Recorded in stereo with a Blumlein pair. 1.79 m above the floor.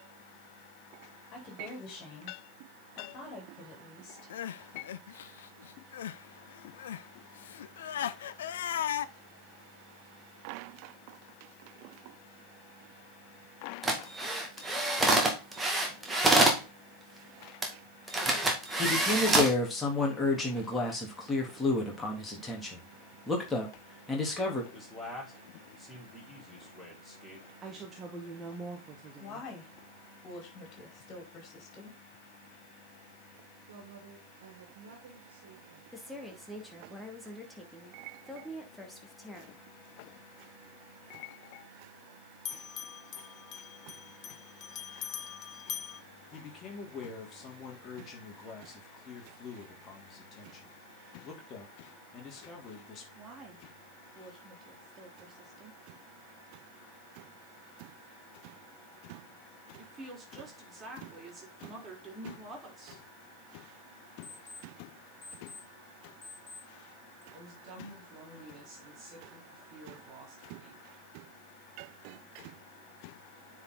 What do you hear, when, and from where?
1.3 s a woman speaking: 30° left, 5 m
4.3 s crying: 60° left, 0.6 m
13.8 s a drill: 10° right, 2.5 m
18.8 s a man speaking: 10° left, 3.5 m
24.7 s a man speaking: 5° left, 5.5 m
27.6 s a woman speaking: 25° right, 1.5 m
29.2 s a woman speaking: 30° left, 5 m
33.7 s a woman speaking: 60° right, 2.5 m
35.9 s a woman speaking: 5° left, 2.5 m
42.5 s a bell: 30° left, 0.6 m
46.3 s a man speaking: 25° left, 3.5 m
53.1 s a woman speaking: 25° right, 3.5 m
59.8 s a woman speaking: 20° right, 4 m
64.2 s an alarm clock: 35° left, 3 m
67.3 s a woman speaking: 35° right, 3.5 m